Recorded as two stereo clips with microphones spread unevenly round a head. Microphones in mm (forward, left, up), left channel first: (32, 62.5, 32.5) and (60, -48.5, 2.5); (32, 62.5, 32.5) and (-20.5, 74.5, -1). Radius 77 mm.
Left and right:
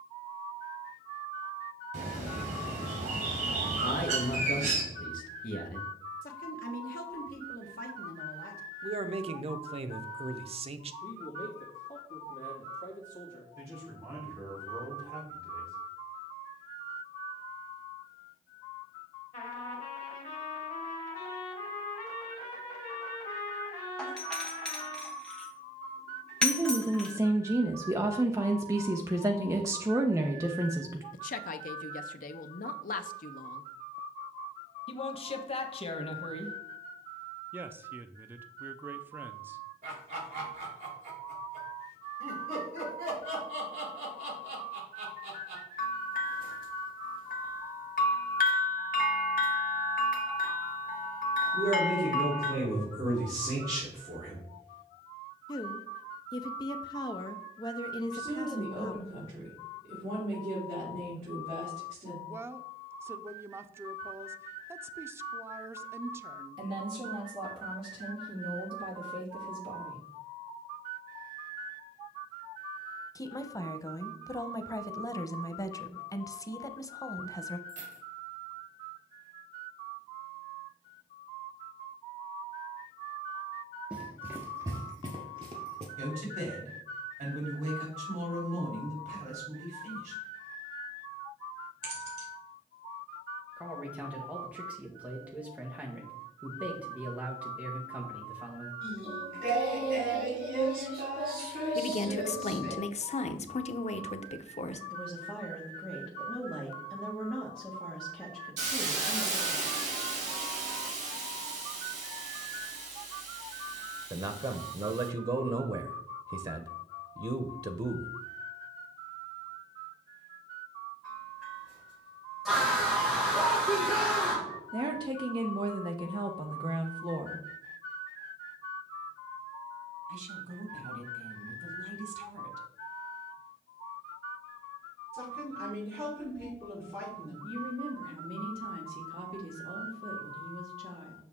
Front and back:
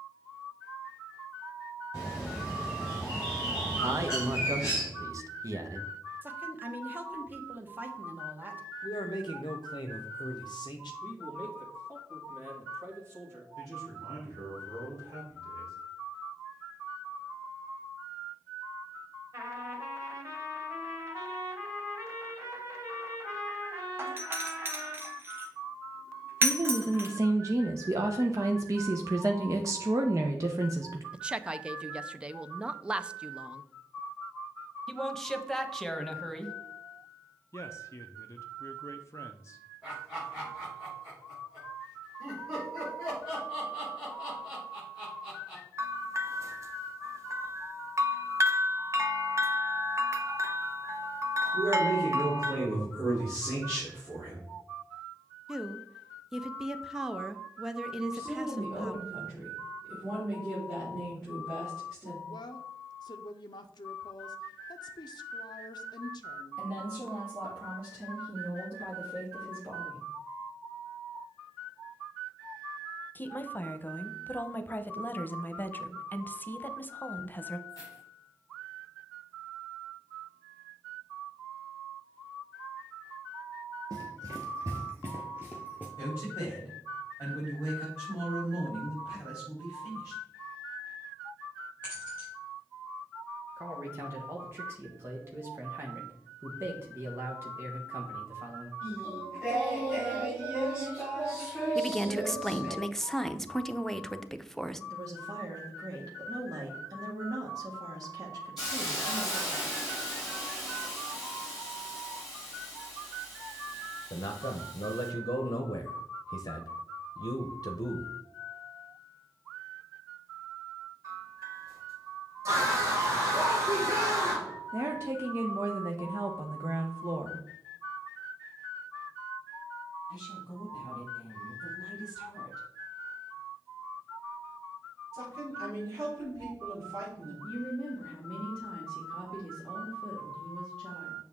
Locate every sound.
1.9 s a bird: 80° right, 3 m
3.8 s a man speaking: 145° left, 1.1 m
6.2 s a woman speaking: 115° left, 1.4 m
8.8 s a man speaking: 60° right, 0.7 m
11.0 s a man speaking: 145° left, 2 m
13.6 s a man speaking: 150° right, 4 m
19.3 s a trumpet: 120° left, 2 m
24.0 s a doorbell: 165° right, 1.0 m
26.4 s a woman speaking: 145° right, 0.7 m
31.1 s a woman speaking: 115° left, 0.6 m
34.9 s a man speaking: 70° left, 1.2 m
37.5 s a man speaking: 80° right, 0.5 m
39.8 s laughter: 105° right, 3.5 m
45.8 s a bell: 140° left, 0.9 m
51.5 s a man speaking: 140° right, 3 m
55.5 s a woman speaking: 165° left, 0.6 m
58.0 s a woman speaking: 115° right, 4 m
62.3 s a woman speaking: 20° right, 0.5 m
66.6 s a woman speaking: 125° right, 3 m
73.2 s a woman speaking: 45° left, 0.8 m
77.7 s keys jangling: 80° right, 2.5 m
83.9 s running footsteps: 175° left, 1.3 m; by 85.9 s 85° right, 1.5 m
86.0 s a man speaking: 85° right, 3.5 m
91.8 s keys jangling: 90° right, 3 m
93.6 s a man speaking: 150° right, 1.4 m
98.8 s singing: 95° right, 2.5 m
101.8 s a woman speaking: 75° left, 0.8 m
104.9 s a woman speaking: 170° right, 1.7 m
108.6 s a hiss: 110° right, 1.5 m
114.1 s a man speaking: 25° right, 0.7 m
121.0 s a bell: 165° right, 4.5 m
122.5 s a scream: 165° right, 1.6 m
124.7 s a woman speaking: 135° right, 0.8 m
130.1 s a woman speaking: 65° right, 1.5 m
135.1 s a woman speaking: 150° right, 4 m
137.4 s a woman speaking: 105° right, 1.5 m